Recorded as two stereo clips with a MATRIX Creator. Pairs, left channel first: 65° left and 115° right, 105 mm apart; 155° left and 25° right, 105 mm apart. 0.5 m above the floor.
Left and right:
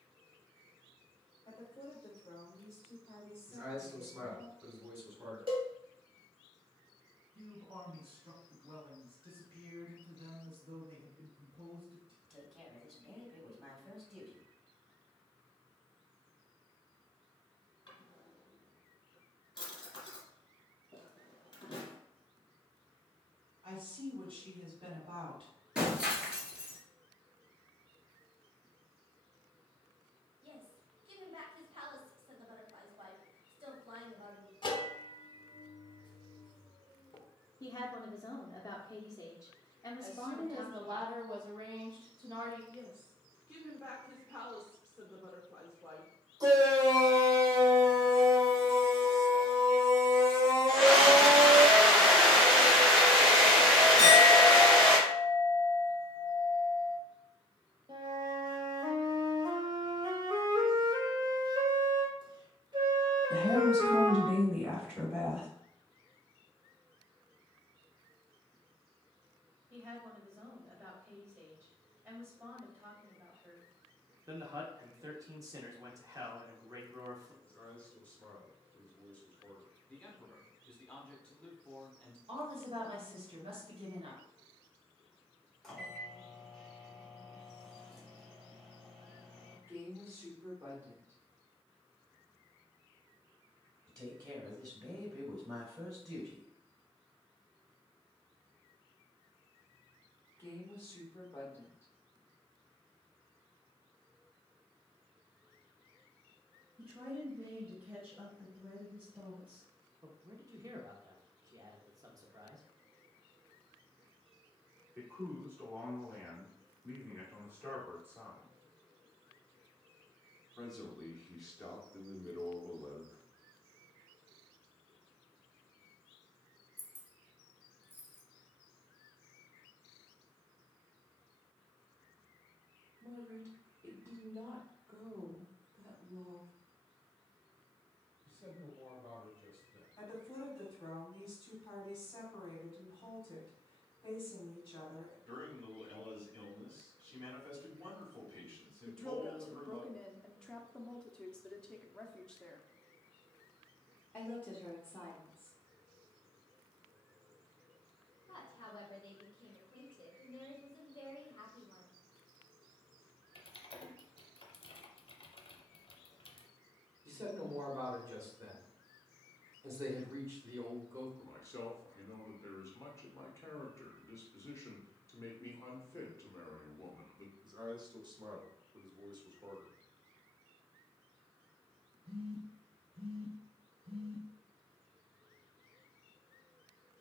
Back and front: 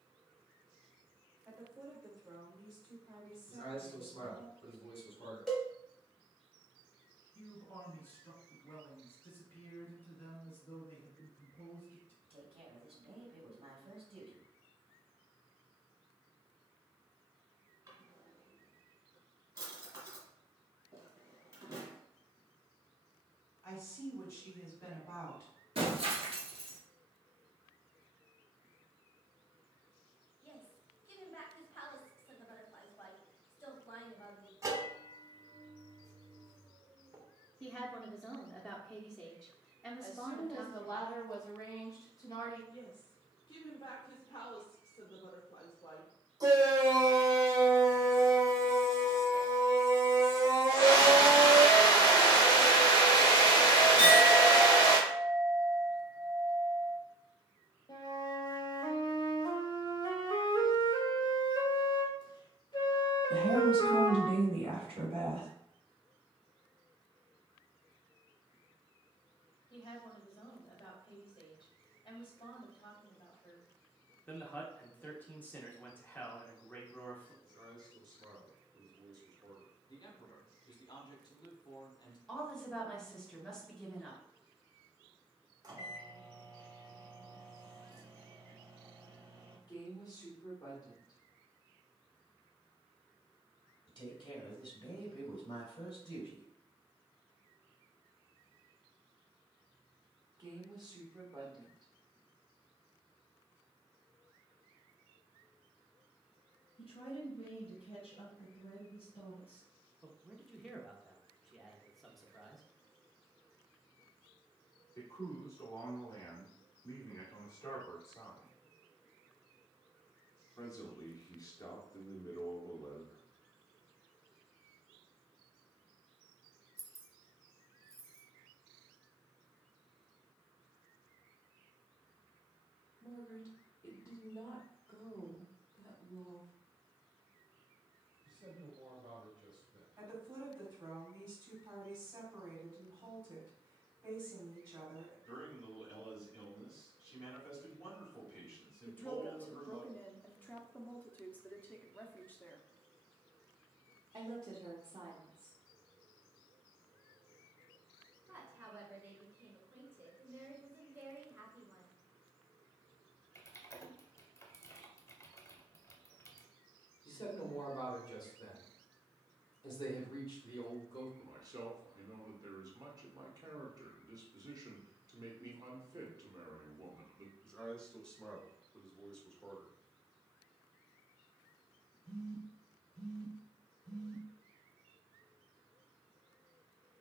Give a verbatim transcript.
At the foot of the throne, these two parties His eyes still smiled, but his voice was harder. Cube armies struck the dwellings, disappeared into them as though they had been composed of... But Kara, this may agree with my first duty. I see what she has been about. Yes, give him back his palace, said the butterfly's wife, still flying above me. He had one of his own, about Katie's age, and was fond of as the ladder was arranged, Tenardi, yes, give him back his palace, said the butterfly's wife. The hair was combed daily after a bath. He had one of his own, about Katie's age, and was fond of talking about her. Then the hut and thirteen sinners went to hell in a great roar of flames. His eyes still smiled, but his voice was harder. The Emperor is the object to live for, and... all this about my sister must be given up. Game was super abundant. Take care of this baby was my first duty. Game was super abundant. He tried in vain to catch up the thread of his thoughts. Well, where did you hear about that? She added with some surprise. They cruised along the land, leaving it on the starboard side. Presently, he stopped in the middle of a letter. Margaret, it did not go that long. He said no more about it just then. At the foot of the throne, these two parties separated and halted, facing each other. During little Ella's illness, she manifested wonderful patience and told her... The drill guns had broken in and trapped the multitudes that had taken refuge there. I looked at her in silence. But, however, they became acquainted, and marriage was a very happy one. He said no more about it just then, as they had reached the old goat. For myself, I know that there is much in my character and disposition to make me unfit to marry a woman. His eyes still smiled, but his voice was harder.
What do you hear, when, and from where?
1.4 s a woman speaking: 45° left, 1.2 m; by 4.5 s 10° right, 2.0 m
3.5 s a man speaking: 175° left, 2.5 m
5.5 s a cowbell: 120° right, 1.2 m
7.3 s a man speaking: 135° right, 2.5 m
12.2 s a woman speaking: 20° right, 2.5 m
17.9 s a drawer: 25° left, 2.0 m
23.6 s a woman speaking: 140° right, 2.5 m
25.8 s breaking glass: 30° right, 1.3 m
30.4 s a woman speaking: 140° right, 2 m
34.6 s a bell: 35° left, 0.6 m
37.6 s a woman speaking: 65° left, 0.7 m
40.0 s a woman speaking: 150° right, 1.7 m
42.7 s a woman speaking: 175° left, 1.1 m
46.4 s a shout: 65° right, 1.3 m
50.7 s a scream: 155° left, 1.2 m
54.0 s a clink: 20° left, 1.6 m
57.9 s a flute: 155° right, 0.8 m
63.3 s a woman speaking: 35° right, 2.0 m
69.7 s a woman speaking: 175° right, 2.5 m
74.3 s a man speaking: 140° right, 1.0 m
77.4 s a man speaking: 5° right, 1.8 m
79.9 s a man speaking: 145° left, 1.2 m
82.3 s a woman speaking: 120° right, 1.7 m
85.6 s a microwave: 15° right, 1.2 m
89.7 s a woman speaking: 170° right, 1.6 m
93.9 s a woman speaking: 165° right, 2.5 m
100.4 s a woman speaking: 10° left, 1.9 m
106.8 s a woman speaking: 170° left, 2.0 m
110.0 s a man speaking: 115° right, 0.9 m
115.0 s a man speaking: 170° right, 1.4 m
120.6 s a man speaking: 160° left, 0.8 m
126.8 s keys jangling: 15° left, 0.6 m
133.0 s a woman speaking: 160° right, 1.6 m
138.2 s a man speaking: straight ahead, 2 m
140.0 s a woman speaking: 30° left, 1.8 m
145.3 s a man speaking: 155° right, 2.5 m
148.9 s a woman speaking: 130° left, 0.7 m
154.1 s a woman speaking: 5° left, 0.9 m
158.3 s a woman speaking: 40° left, 1.8 m
163.3 s typing on a keyboard: 95° left, 0.6 m
167.1 s a man speaking: 165° right, 1.5 m
171.2 s a man speaking: 15° left, 1.2 m
177.4 s a man speaking: 125° right, 1.0 m
182.1 s a phone buzzing: 120° right, 0.9 m